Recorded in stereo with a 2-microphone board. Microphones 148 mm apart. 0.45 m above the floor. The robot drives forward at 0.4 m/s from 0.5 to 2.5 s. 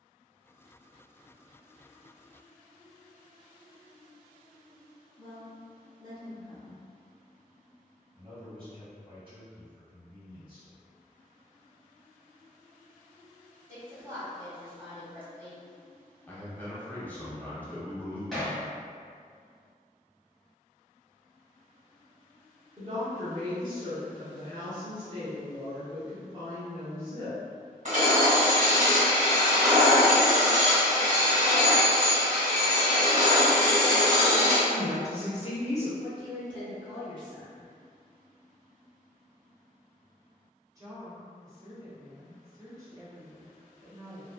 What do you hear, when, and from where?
5.2 s a woman speaking: 30° left (ahead or behind), 0.8 m
8.2 s a man speaking: 35° right (ahead or behind), 1.7 m
13.7 s a woman speaking: 15° right (ahead or behind), 1.2 m
16.3 s a man speaking: 10° left (ahead or behind), 0.7 m
18.3 s hammering: centre (ahead or behind), 1.1 m
22.8 s a woman speaking: 35° right (ahead or behind), 1.0 m
27.9 s hammering: 55° right (ahead or behind), 1.4 m
34.7 s a woman speaking: 45° left (ahead or behind), 1.2 m
36.0 s a woman speaking: 30° right (ahead or behind), 0.8 m
40.8 s a woman speaking: 25° right (ahead or behind), 1.3 m